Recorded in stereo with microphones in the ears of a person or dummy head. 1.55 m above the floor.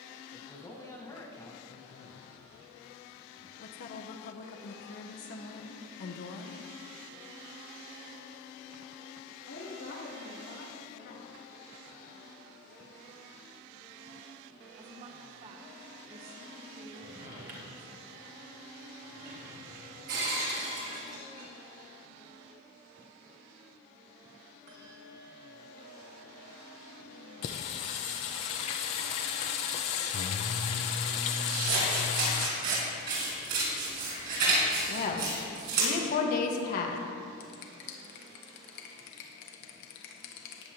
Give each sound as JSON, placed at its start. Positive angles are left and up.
{"t": 0.3, "sound": "a man speaking", "side_deg": 20, "distance_m": 1.4}
{"t": 1.7, "sound": "a man speaking", "side_deg": 65, "distance_m": 1.5}
{"t": 3.6, "sound": "a woman speaking", "side_deg": 55, "distance_m": 0.8}
{"t": 9.5, "sound": "a woman speaking", "side_deg": 70, "distance_m": 3.0}
{"t": 14.8, "sound": "a woman speaking", "side_deg": -35, "distance_m": 1.1}
{"t": 17.0, "sound": "a drawer", "side_deg": -55, "distance_m": 1.7}
{"t": 20.1, "sound": "breaking glass", "side_deg": -55, "distance_m": 2.0}
{"t": 24.7, "sound": "a bell", "side_deg": -55, "distance_m": 1.6}
{"t": 27.4, "sound": "singing", "side_deg": 30, "distance_m": 0.6}
{"t": 31.5, "sound": "scissors", "side_deg": -70, "distance_m": 4.5}
{"t": 34.9, "sound": "a woman speaking", "side_deg": 50, "distance_m": 1.6}
{"t": 37.4, "sound": "a finger snap", "side_deg": 60, "distance_m": 1.4}